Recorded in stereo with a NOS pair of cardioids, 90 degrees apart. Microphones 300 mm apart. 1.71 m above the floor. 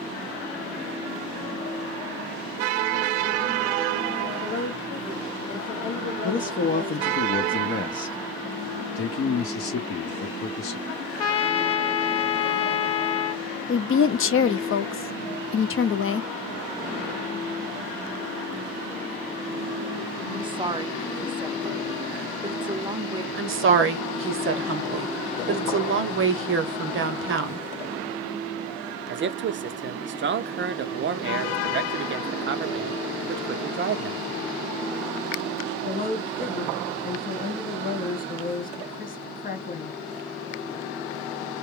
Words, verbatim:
Let us go off into the woods and rest, taking Mississippi for purpose. We bean't charity, folks, and he turned away. I'm sorry, he said humbly, but it's a long way. I'm sorry, he said humbly, but it's a long way here from downtown. As if to assist him, a strong current of warm air was directed against the copper ring, which quickly dried him. The load quivered, and from under the runners arose a crisp crackling.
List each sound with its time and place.
4.4 s a woman speaking: 65° left, 1.1 m
6.2 s a man speaking: 40° left, 0.7 m
8.9 s a man speaking: 50° left, 0.8 m
10.9 s a trumpet: 55° left, 0.5 m
13.7 s a woman speaking: 45° left, 0.7 m
20.3 s a woman speaking: 15° right, 0.7 m
23.3 s a woman speaking: 45° right, 0.9 m
29.1 s a man speaking: 40° right, 0.6 m
35.8 s a woman speaking: 30° left, 1.4 m